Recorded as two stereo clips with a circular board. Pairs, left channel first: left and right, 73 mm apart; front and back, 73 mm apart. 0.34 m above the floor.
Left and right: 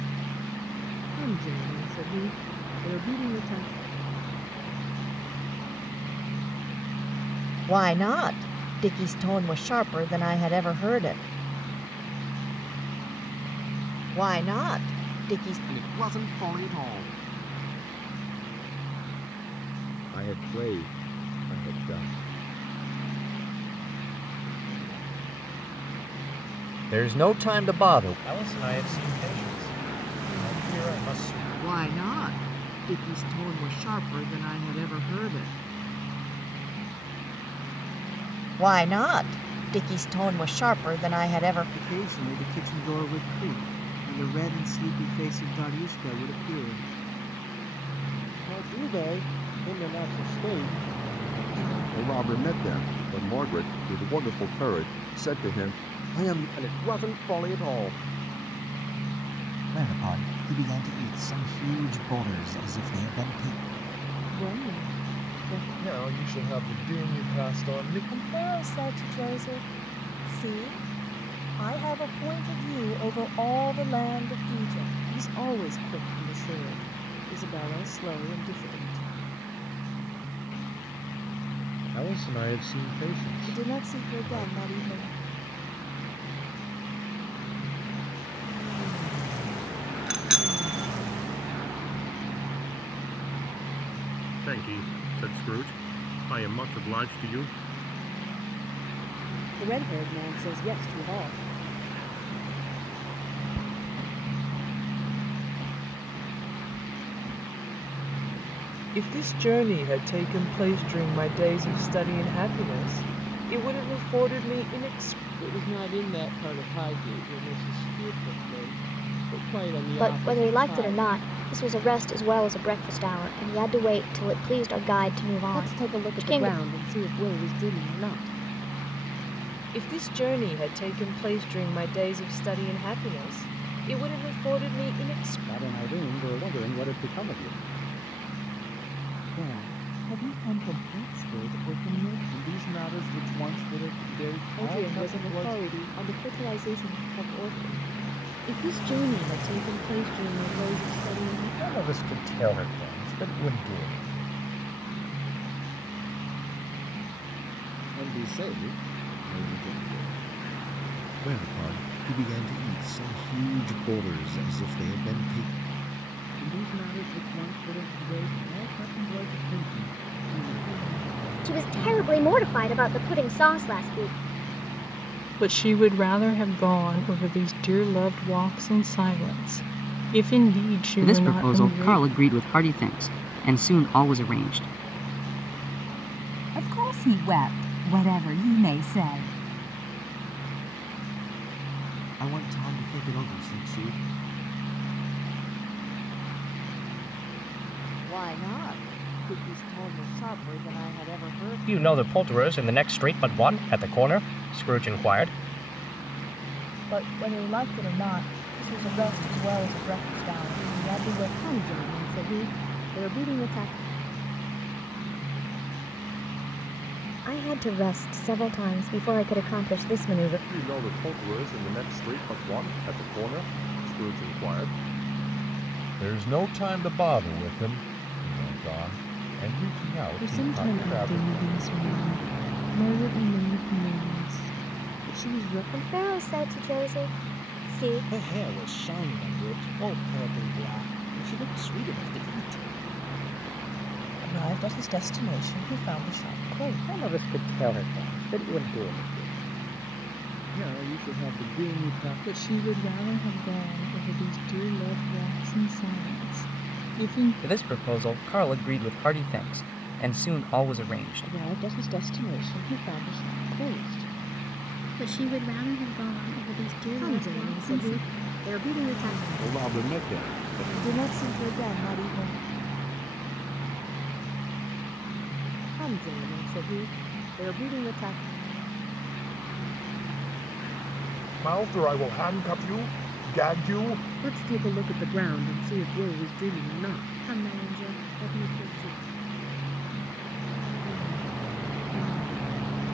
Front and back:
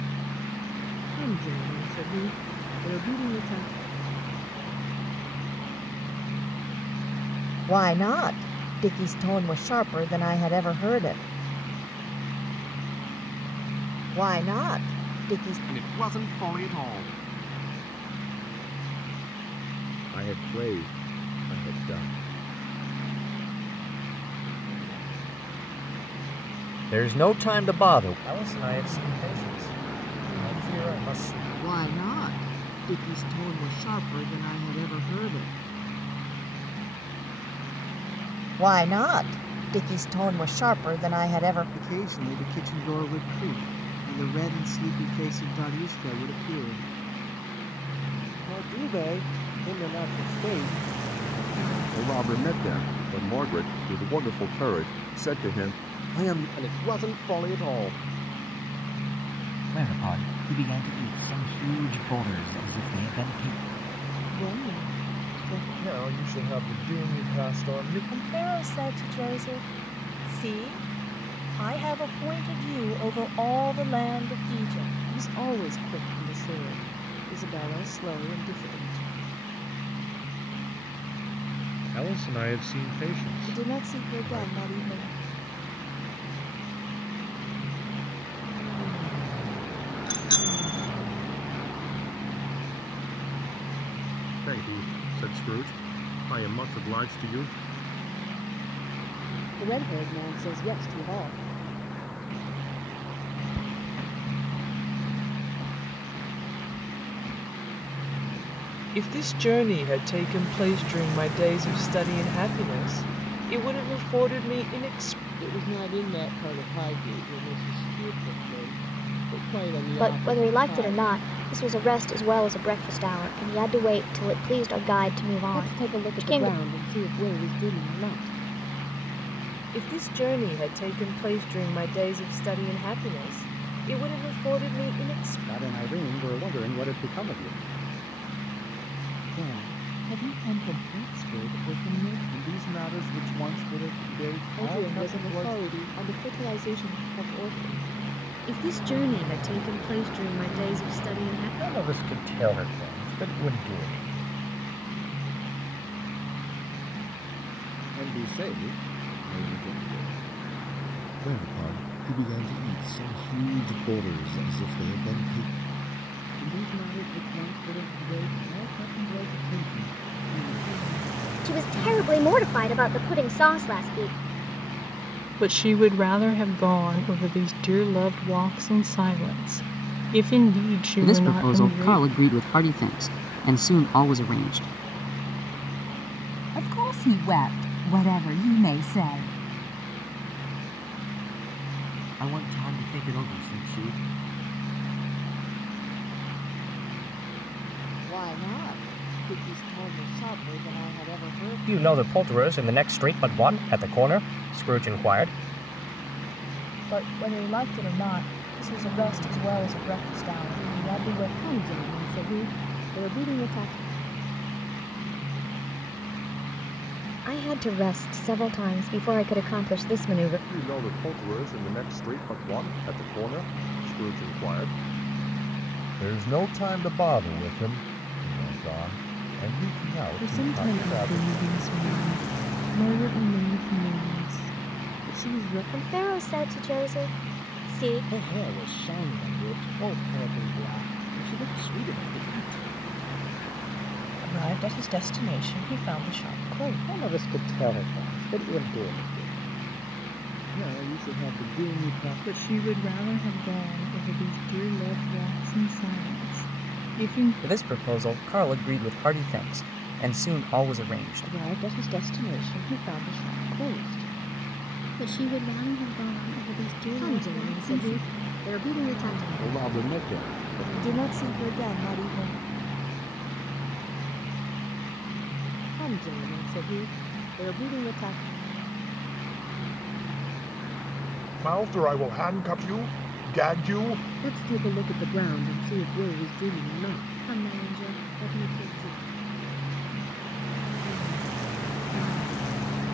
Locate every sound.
1.1 s a woman speaking: 50° right
7.7 s a woman speaking: 5° left
14.2 s a woman speaking: straight behind
15.7 s a man speaking: 75° right
20.1 s a man speaking: 55° left
26.9 s a man speaking: 40° right
28.2 s a man speaking: 165° left
31.6 s a woman speaking: 15° right
38.6 s a woman speaking: 175° right
41.8 s a man speaking: 40° left
48.5 s a man speaking: 55° left
51.9 s a man speaking: 50° left
56.6 s a man speaking: 25° left
59.7 s a man speaking: 65° right
64.3 s a woman speaking: 15° right
65.8 s a man speaking: 160° left
68.1 s a woman speaking: 95° left
75.1 s a woman speaking: 40° left
81.9 s a man speaking: 80° left
83.5 s a woman speaking: 45° left
90.1 s a bicycle bell: 10° right
94.5 s a man speaking: 25° left
99.6 s a woman speaking: 35° right
103.4 s footsteps: 125° right; by 109.6 s 90° right
109.0 s a woman speaking: 85° right
115.4 s a woman speaking: 10° left
120.0 s a woman speaking: 45° left
125.5 s a woman speaking: straight ahead
129.7 s a woman speaking: 25° left
135.5 s a man speaking: 65° left
139.4 s a woman speaking: 30° left
142.3 s a man speaking: 50° left
144.6 s a woman speaking: 35° left
148.5 s a woman speaking: 95° right
151.6 s a man speaking: 125° left
158.0 s a man speaking: 110° right
161.2 s a man speaking: straight ahead
166.4 s a man speaking: 15° left
171.4 s a woman speaking: 50° left
175.4 s a woman speaking: 135° left
181.0 s a man speaking: 15° left
186.6 s a woman speaking: 40° right
192.2 s a man speaking: 115° left
198.1 s a woman speaking: 15° left
201.7 s a man speaking: 165° left
206.9 s a woman speaking: 30° right
211.4 s a woman speaking: 15° left
217.2 s a woman speaking: 70° left
220.5 s a man speaking: 45° right
226.0 s a man speaking: 10° right
230.2 s a woman speaking: 50° left
235.7 s a woman speaking: 75° right
238.1 s a man speaking: straight ahead
244.2 s a woman speaking: 70° left
246.9 s a man speaking: 20° left
250.6 s a man speaking: 25° right
252.2 s a woman speaking: 65° left
257.4 s a man speaking: 155° left
261.2 s a woman speaking: 75° left
265.0 s a woman speaking: 10° right
267.0 s a woman speaking: 35° right
269.4 s a man speaking: 15° left
270.8 s a woman speaking: 45° left
275.7 s a woman speaking: 25° right
281.4 s a woman speaking: 90° left
284.2 s a woman speaking: 10° right
287.2 s a woman speaking: 30° right